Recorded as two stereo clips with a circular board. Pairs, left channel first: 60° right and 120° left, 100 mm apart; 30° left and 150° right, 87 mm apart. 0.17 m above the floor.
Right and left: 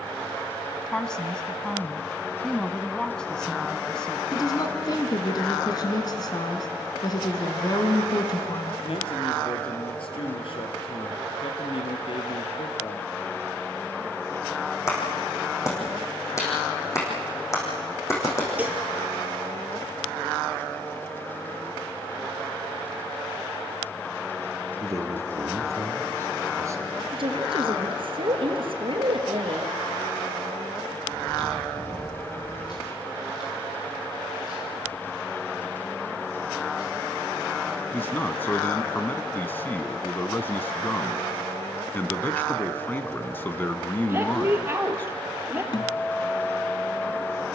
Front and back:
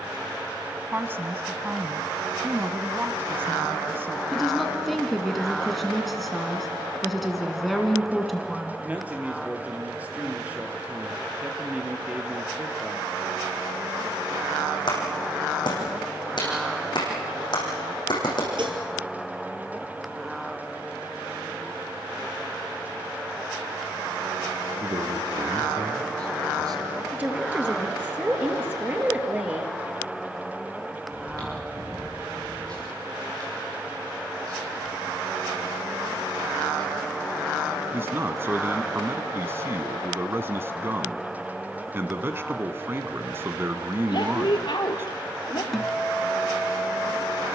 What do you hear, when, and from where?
0.9 s a woman speaking: 135° right, 1.2 m
4.3 s a woman speaking: 60° right, 1.9 m
8.8 s a man speaking: 80° right, 3 m
14.9 s a clap: straight ahead, 8 m
18.6 s dishes clattering: 165° right, 3 m
24.8 s a man speaking: 175° left, 3.5 m
27.1 s a woman speaking: 140° left, 3.5 m
31.1 s chewing: 105° right, 7 m
37.9 s a man speaking: 115° right, 1.3 m
44.1 s a woman speaking: 55° left, 3.5 m
45.7 s a guitar: 55° right, 0.8 m